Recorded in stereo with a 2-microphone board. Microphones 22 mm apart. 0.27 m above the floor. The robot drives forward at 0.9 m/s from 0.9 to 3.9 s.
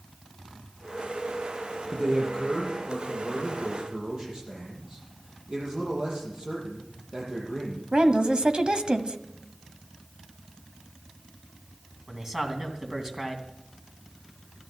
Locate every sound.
1.9 s a man speaking: 45° right (ahead or behind), 6 m; by 7.8 s 35° right (ahead or behind), 7.5 m
7.9 s a woman speaking: 50° right (ahead or behind), 1.3 m
12.1 s a man speaking: 20° right (ahead or behind), 2.5 m